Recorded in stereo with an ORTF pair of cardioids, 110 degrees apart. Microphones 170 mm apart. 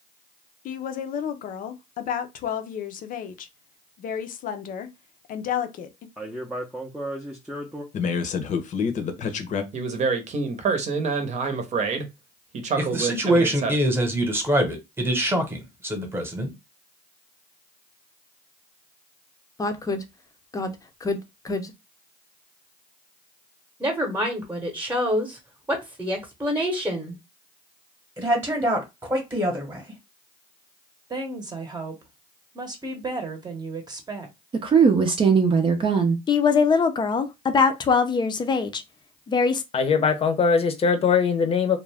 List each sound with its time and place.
0.7 s a woman speaking: 60° left, 0.6 m
6.2 s a man speaking: 5° right, 0.6 m
7.9 s a man speaking: 50° left, 0.7 m
9.7 s a man speaking: 50° right, 0.8 m
12.8 s a man speaking: 15° right, 1.0 m
19.6 s a woman speaking: 20° left, 0.6 m
23.8 s a woman speaking: 10° right, 0.9 m
28.2 s a woman speaking: 15° right, 1.0 m
31.1 s a woman speaking: 25° right, 0.8 m
34.5 s a woman speaking: 30° right, 0.5 m
36.3 s a woman speaking: 30° left, 0.5 m
39.7 s a man speaking: 35° left, 0.7 m